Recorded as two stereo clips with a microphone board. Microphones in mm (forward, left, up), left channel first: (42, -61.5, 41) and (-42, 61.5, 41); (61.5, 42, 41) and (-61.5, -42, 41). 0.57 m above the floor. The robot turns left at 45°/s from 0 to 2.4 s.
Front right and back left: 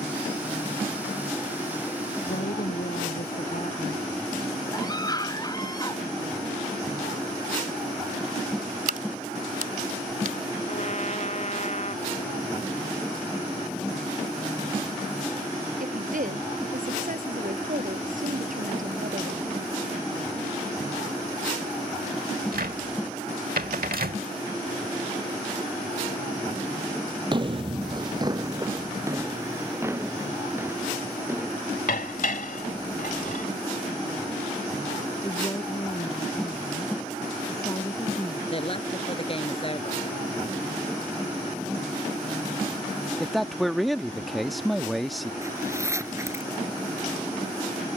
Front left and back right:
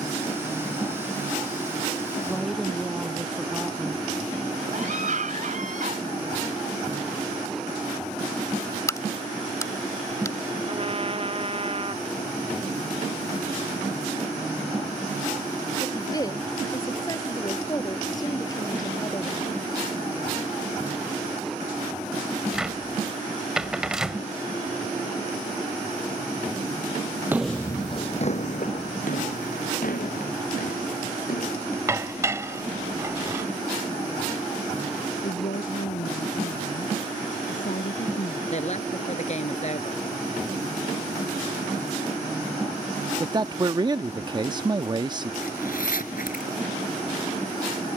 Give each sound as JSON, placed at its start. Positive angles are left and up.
{"t": 2.2, "sound": "a woman speaking", "azimuth_deg": -50}
{"t": 4.7, "sound": "a scream", "azimuth_deg": -120}
{"t": 8.9, "sound": "a crack", "azimuth_deg": 105}
{"t": 10.7, "sound": "a trumpet", "azimuth_deg": -95}
{"t": 15.8, "sound": "a woman speaking", "azimuth_deg": 100}
{"t": 22.5, "sound": "a cupboard door", "azimuth_deg": 130}
{"t": 27.3, "sound": "footsteps", "azimuth_deg": 150}
{"t": 31.9, "sound": "dishes clattering", "azimuth_deg": -75}
{"t": 35.2, "sound": "a woman speaking", "azimuth_deg": 10}
{"t": 38.5, "sound": "a woman speaking", "azimuth_deg": -5}
{"t": 43.2, "sound": "a man speaking", "azimuth_deg": -145}
{"t": 45.4, "sound": "a zipper", "azimuth_deg": 55}